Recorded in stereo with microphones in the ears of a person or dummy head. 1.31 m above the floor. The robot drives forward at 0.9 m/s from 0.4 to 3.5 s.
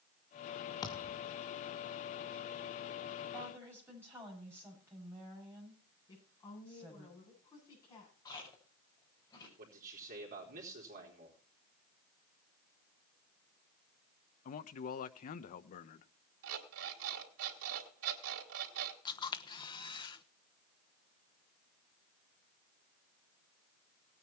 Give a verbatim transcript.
Father has been telling me something, Marion. If only it were a little pussycat. What did she say about Missus Langmore? I want to do all I can to help Bernard.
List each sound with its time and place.
0.8 s a thud: 25° left (ahead or behind), 0.9 m; by 1.3 s 20° left (ahead or behind), 1.2 m
3.3 s a woman speaking: 10° right (ahead or behind), 6 m
6.1 s a woman speaking: 20° left (ahead or behind), 9.5 m
8.2 s chewing: 20° left (ahead or behind), 5.5 m
9.6 s a man speaking: 45° right (ahead or behind), 4.5 m
14.4 s a man speaking: 45° left (ahead or behind), 0.9 m
16.4 s an alarm clock: 75° right (ahead or behind), 2.5 m
19.1 s a camera shutter: 20° left (ahead or behind), 0.8 m